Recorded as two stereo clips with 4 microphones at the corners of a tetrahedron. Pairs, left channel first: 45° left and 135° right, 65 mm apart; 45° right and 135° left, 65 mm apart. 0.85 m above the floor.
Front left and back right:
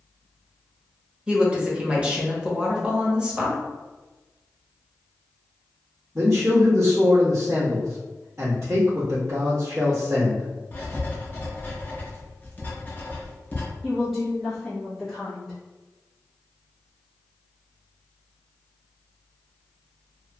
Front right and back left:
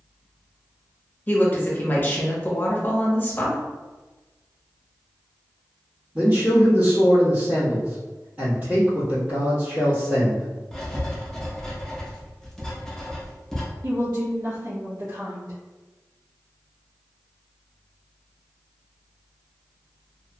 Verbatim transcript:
He looked as if he might shin at the waterfall on the spot. Then show him the sword and the sandals, and take what the gods shall send. He will do nothing of the kind.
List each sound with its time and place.
1.3 s a woman speaking: 75° right, 0.9 m
6.2 s a man speaking: 170° right, 1.3 m
10.7 s writing: 30° left, 0.8 m
13.8 s a woman speaking: 140° left, 1.0 m